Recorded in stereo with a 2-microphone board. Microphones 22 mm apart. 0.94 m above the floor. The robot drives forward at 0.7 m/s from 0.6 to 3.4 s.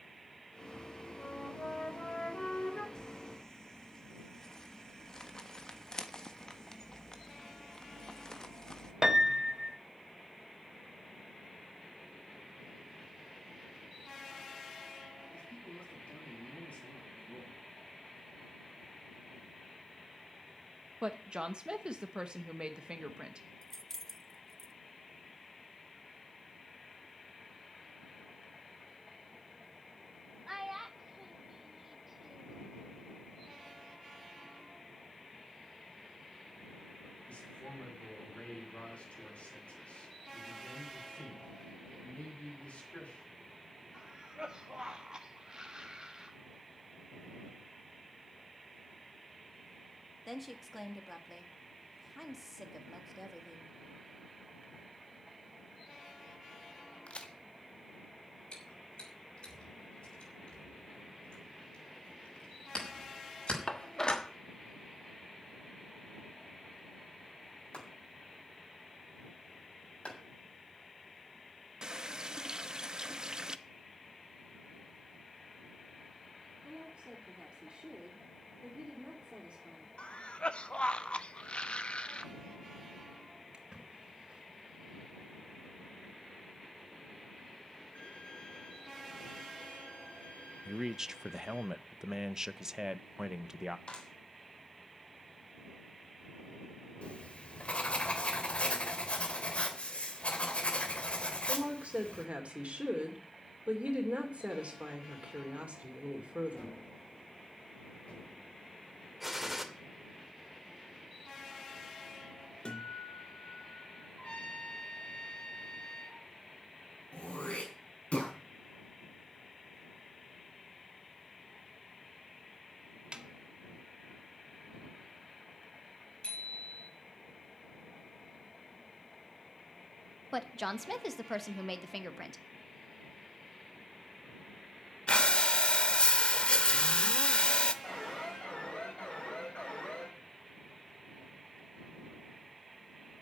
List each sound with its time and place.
1.2 s a flute: 60° left (ahead or behind), 4.5 m; by 2.9 s 75° left (ahead or behind), 4 m
3.0 s crumpling: 40° left (ahead or behind), 1.3 m; by 8.9 s 35° left (ahead or behind), 1.5 m
9.0 s a piano: 30° right (ahead or behind), 1.1 m
15.3 s a man speaking: 80° left, 7 m
21.0 s a woman speaking: 45° right (ahead or behind), 1.0 m
23.6 s keys jangling: 20° left (ahead or behind), 0.6 m
30.5 s a child speaking: 15° right (ahead or behind), 0.6 m
37.2 s a man speaking: 75° left (ahead or behind), 7.5 m
43.9 s a cough: 35° right (ahead or behind), 1.3 m
50.3 s a woman speaking: 5° right (ahead or behind), 1.9 m
57.1 s a crack: 70° left (ahead or behind), 1.7 m
58.5 s chewing: 60° left (ahead or behind), 6 m
63.7 s dishes clattering: 30° left (ahead or behind), 1.2 m
67.7 s chopping: 75° left (ahead or behind), 7.5 m
71.8 s a running tap: 35° right (ahead or behind), 0.7 m
76.6 s a woman speaking: 55° right (ahead or behind), 3 m
80.0 s a cough: 60° left (ahead or behind), 1.0 m
83.5 s a splash: 50° right (ahead or behind), 3.5 m
88.0 s a violin: 80° left, 7 m
90.7 s a man speaking: 25° right (ahead or behind), 0.6 m
93.9 s a clap: 55° left (ahead or behind), 3.5 m
97.0 s writing: 70° left (ahead or behind), 2.5 m
101.5 s a woman speaking: 75° right (ahead or behind), 2.5 m
106.6 s tapping: 85° left, 5.5 m
109.2 s a gunshot: 10° right (ahead or behind), 2 m
112.7 s a guitar: 40° left (ahead or behind), 3 m
114.2 s a trumpet: 75° left (ahead or behind), 4 m
117.1 s throat clearing: 70° left (ahead or behind), 6 m
123.1 s a snare drum: 45° right (ahead or behind), 1.2 m
126.2 s a bicycle bell: 70° left (ahead or behind), 4.5 m
130.3 s a woman speaking: 5° left (ahead or behind), 1.1 m
135.1 s breathing: 50° left (ahead or behind), 0.8 m
137.8 s an alarm: 65° left (ahead or behind), 5.5 m